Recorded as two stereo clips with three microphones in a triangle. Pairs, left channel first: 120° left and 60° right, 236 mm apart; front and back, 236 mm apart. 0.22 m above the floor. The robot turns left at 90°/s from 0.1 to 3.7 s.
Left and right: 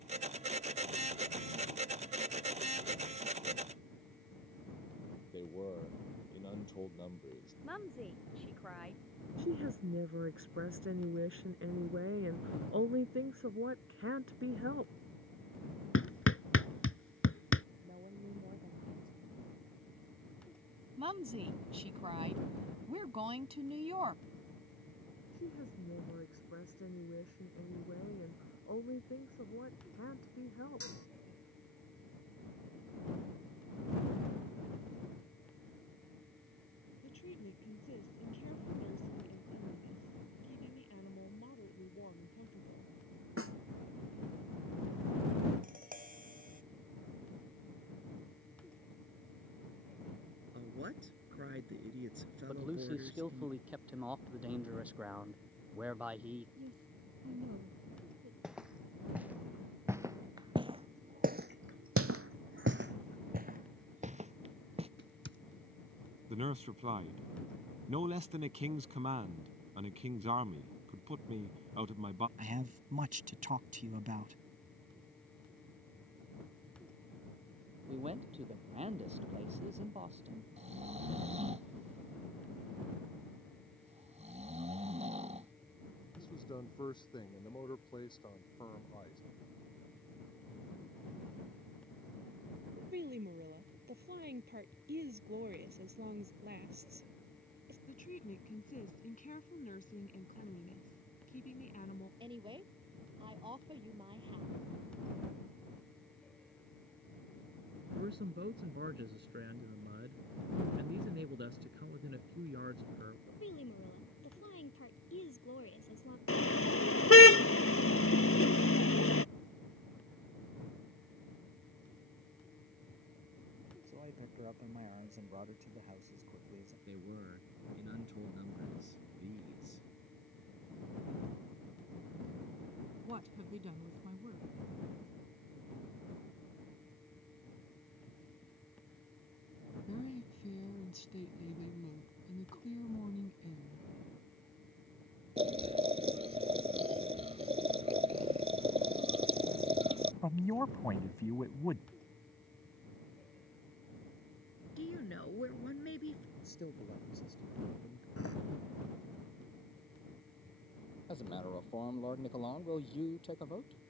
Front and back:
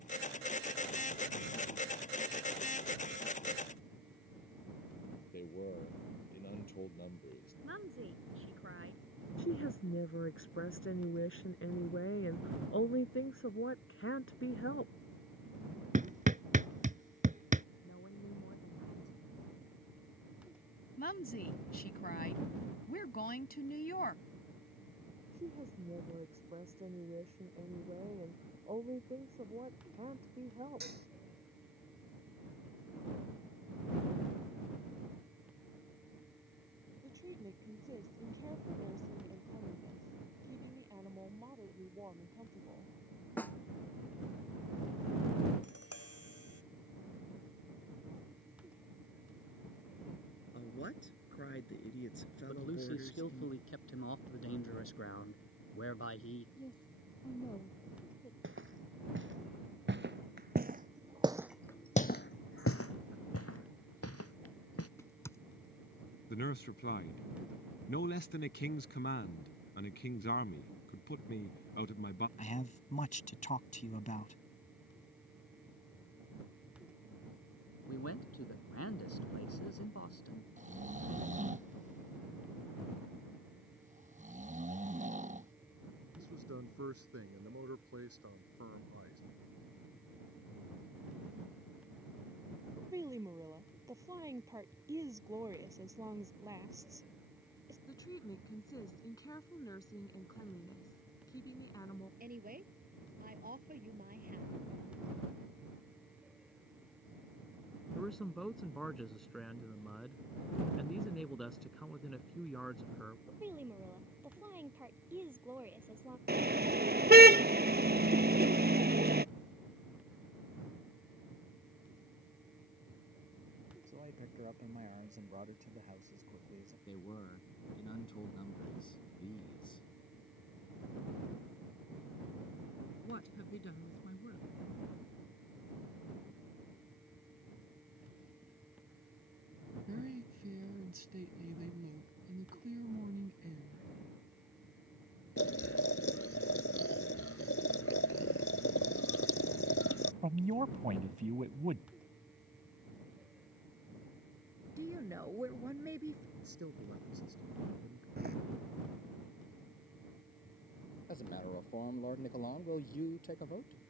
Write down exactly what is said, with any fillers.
They were, in untold numbers. Mumsy, she cried. She has never expressed any wish in any way and only thinks of what can't be helped. No one knew more than that. Mumsy, she cried, we're going to New York. She has never expressed any wish in any way and only thinks of what can't be helped. The treatment consists in careful nursing and cleanliness, keeping the animal moderately warm and comfortable. A what? Cried the idiot's fellow But Lucy boarders skillfully in... kept him off the dangerous ground, whereby he... Yes, I know. The nurse replied, no less than a king's command and a king's army could put me out of my body. I have much to talk to you about. We went to the grandest places in Boston. This was done first thing and the motor placed on firm ice. Really, Marilla, the flying part is glorious as long as it lasts. The treatment consists in careful nursing and cleanliness, keeping the animal... Anyway, I offer you my hat. There were some boats and barges astrand in the mud, and these enabled us to come within a few yards of her. Really, Marilla, the flying part is glorious as long... I picked her up in my arms and brought her to the house as quickly as they were, in untold numbers, these. What have they done with my work? Very fair and stately they look in the clear morning air. From your point of view, it would. Do you know where one may be? Still beloved sister. As a matter of form, Lord Nicolon, will you take a vote?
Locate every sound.
5.3 s a man speaking: 45° left
7.6 s a woman speaking: 155° right
9.4 s a woman speaking: 30° right
15.9 s hammering: 125° left
17.8 s a woman speaking: 5° right
21.0 s a woman speaking: 10° right
25.3 s a woman speaking: 115° left
30.8 s dishes clattering: 135° left
37.0 s a woman speaking: 105° left
43.4 s a snare drum: 85° right
45.6 s tapping: 5° right
50.5 s a woman speaking: 30° right
52.5 s a man speaking: 25° left
56.6 s a woman speaking: 70° right
58.4 s footsteps: 145° right; by 64.9 s 5° left
65.0 s a crack: 75° right
66.3 s a man speaking: 5° right
72.4 s a man speaking: 35° right
77.9 s a man speaking: 5° left
80.6 s snoring: 120° right
86.2 s a man speaking: 170° right
92.8 s a woman speaking: 105° right
97.9 s a woman speaking: 70° left
102.2 s a woman speaking: 130° right
108.0 s a man speaking: 90° right
113.3 s a woman speaking: 100° left
116.3 s a car horn: 135° left
123.9 s a man speaking: 120° right
126.9 s a man speaking: 65° right
133.0 s a woman speaking: 5° right
139.9 s a woman speaking: 165° left
145.4 s boiling: 5° left
150.2 s a man speaking: 175° right
154.8 s a woman speaking: 105° left
156.4 s a man speaking: 165° left
158.2 s a door slam: 135° left
161.1 s a man speaking: 55° left